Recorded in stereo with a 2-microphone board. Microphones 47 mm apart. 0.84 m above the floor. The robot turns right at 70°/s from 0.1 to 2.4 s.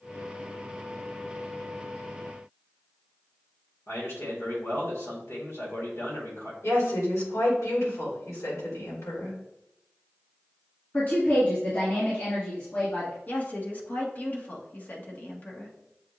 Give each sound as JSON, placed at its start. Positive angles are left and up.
{"t": 3.9, "sound": "a man speaking", "side_deg": 70, "distance_m": 2.0}
{"t": 6.6, "sound": "a woman speaking", "side_deg": 80, "distance_m": 2.0}
{"t": 10.9, "sound": "a woman speaking", "side_deg": 50, "distance_m": 1.7}
{"t": 13.3, "sound": "a woman speaking", "side_deg": 40, "distance_m": 0.9}